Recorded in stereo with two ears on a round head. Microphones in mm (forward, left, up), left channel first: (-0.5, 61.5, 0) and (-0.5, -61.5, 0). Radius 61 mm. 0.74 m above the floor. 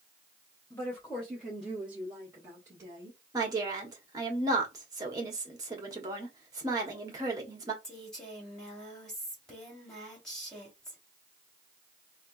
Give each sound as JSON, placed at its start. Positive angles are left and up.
{"t": 0.7, "sound": "a woman speaking", "side_deg": 20, "distance_m": 1.3}
{"t": 3.3, "sound": "a woman speaking", "side_deg": -25, "distance_m": 1.2}
{"t": 7.8, "sound": "a woman speaking", "side_deg": 5, "distance_m": 1.9}